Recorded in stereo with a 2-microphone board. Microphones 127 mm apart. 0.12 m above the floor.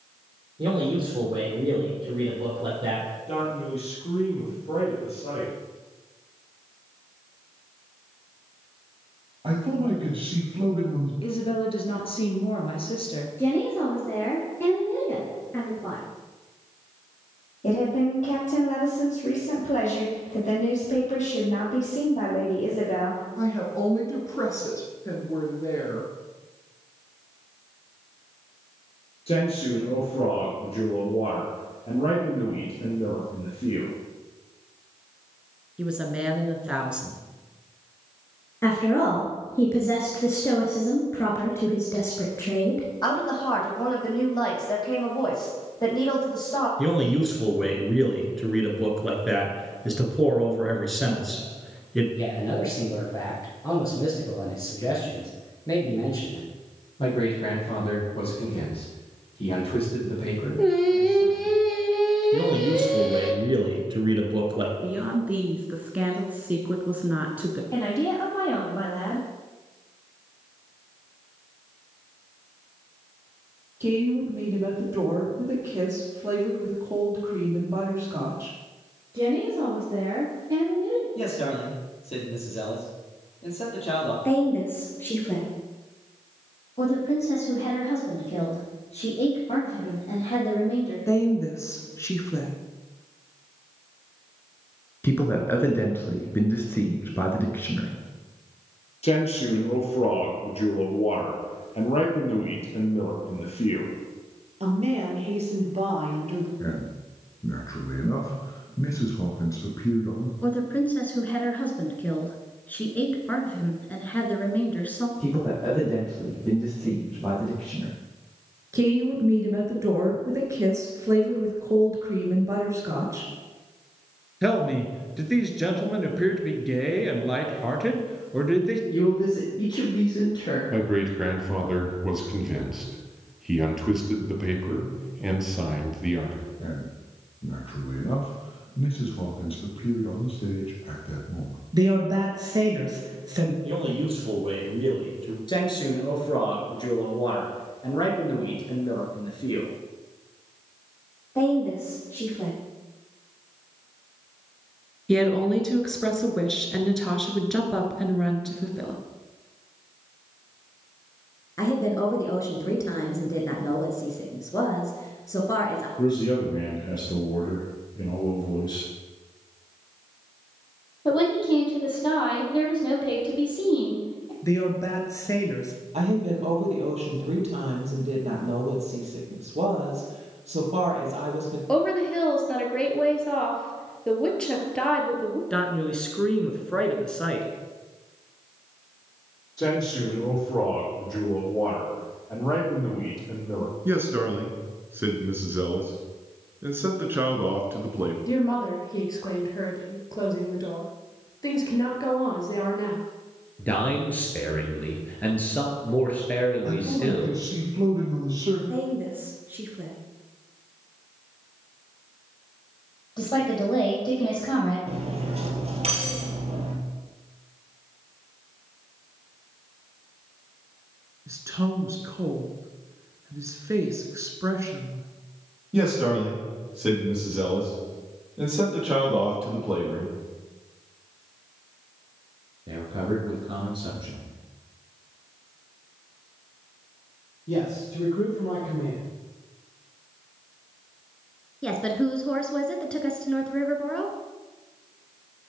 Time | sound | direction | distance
0.6 | a man speaking | 40° right (ahead or behind) | 3.5 m
3.3 | a man speaking | 55° left (ahead or behind) | 3.5 m
9.4 | a man speaking | 45° right (ahead or behind) | 3.5 m
11.2 | a woman speaking | 50° left (ahead or behind) | 1.8 m
13.4 | a woman speaking | 20° left (ahead or behind) | 1.9 m
17.6 | a woman speaking | 70° left (ahead or behind) | 4.5 m
23.4 | a woman speaking | 25° left (ahead or behind) | 2 m
29.3 | a man speaking | 50° left (ahead or behind) | 2.5 m
35.8 | a woman speaking | 10° right (ahead or behind) | 1.4 m
38.6 | a woman speaking | 20° left (ahead or behind) | 1.4 m
43.0 | a woman speaking | 35° left (ahead or behind) | 4 m
46.8 | a man speaking | centre (ahead or behind) | 1.9 m
52.1 | a man speaking | 30° left (ahead or behind) | 2.5 m
57.0 | a man speaking | 50° left (ahead or behind) | 4 m
60.6 | singing | centre (ahead or behind) | 1.2 m
62.3 | a man speaking | 40° right (ahead or behind) | 1.3 m
64.8 | a woman speaking | 15° right (ahead or behind) | 1.1 m
67.7 | a woman speaking | 25° left (ahead or behind) | 3.5 m
73.8 | a woman speaking | 20° right (ahead or behind) | 3.5 m
79.1 | a woman speaking | 30° right (ahead or behind) | 2 m
81.2 | a man speaking | 55° left (ahead or behind) | 3.5 m
84.2 | a woman speaking | 15° left (ahead or behind) | 2.5 m
86.8 | a woman speaking | 60° left (ahead or behind) | 4.5 m
91.1 | a woman speaking | 25° left (ahead or behind) | 1.1 m
95.0 | a man speaking | 15° left (ahead or behind) | 1.4 m
99.0 | a man speaking | 55° left (ahead or behind) | 1.9 m
104.6 | a woman speaking | 60° right (ahead or behind) | 2 m
106.6 | a man speaking | 25° left (ahead or behind) | 1.3 m
110.4 | a woman speaking | 15° left (ahead or behind) | 1.4 m
115.2 | a man speaking | 5° left (ahead or behind) | 3 m
118.7 | a woman speaking | 25° right (ahead or behind) | 2 m
124.4 | a man speaking | centre (ahead or behind) | 1.5 m
128.9 | a man speaking | 35° left (ahead or behind) | 1.8 m
130.7 | a man speaking | 5° right (ahead or behind) | 1.9 m
136.6 | a man speaking | 50° left (ahead or behind) | 2.5 m
141.7 | a man speaking | 30° right (ahead or behind) | 2 m
143.6 | a man speaking | 50° right (ahead or behind) | 3 m
145.5 | a man speaking | 35° left (ahead or behind) | 1.9 m
151.3 | a woman speaking | 20° left (ahead or behind) | 4.5 m
155.1 | a woman speaking | centre (ahead or behind) | 1.4 m
161.6 | a woman speaking | 25° left (ahead or behind) | 1.8 m
166.0 | a man speaking | 35° left (ahead or behind) | 1.6 m
171.1 | a woman speaking | 40° left (ahead or behind) | 3 m
174.4 | a man speaking | 25° left (ahead or behind) | 1.4 m
175.9 | a woman speaking | 60° right (ahead or behind) | 3 m
181.7 | a woman speaking | 5° left (ahead or behind) | 1.9 m
185.5 | a man speaking | 5° left (ahead or behind) | 1.3 m
189.6 | a man speaking | 30° left (ahead or behind) | 3.5 m
193.8 | a man speaking | 20° right (ahead or behind) | 1.3 m
198.3 | a woman speaking | 30° left (ahead or behind) | 2.0 m
203.6 | a man speaking | 10° left (ahead or behind) | 1.9 m
206.6 | a man speaking | 30° right (ahead or behind) | 3 m
208.7 | a woman speaking | 15° right (ahead or behind) | 1.7 m
213.2 | a woman speaking | 35° left (ahead or behind) | 3.5 m
214.9 | cutlery clinking | 55° right (ahead or behind) | 1.7 m
221.3 | a woman speaking | 25° right (ahead or behind) | 1.1 m
225.7 | a man speaking | 5° right (ahead or behind) | 4 m
232.7 | a man speaking | 40° right (ahead or behind) | 2 m
237.5 | a man speaking | 70° left (ahead or behind) | 3.5 m
241.6 | a woman speaking | 10° left (ahead or behind) | 1.2 m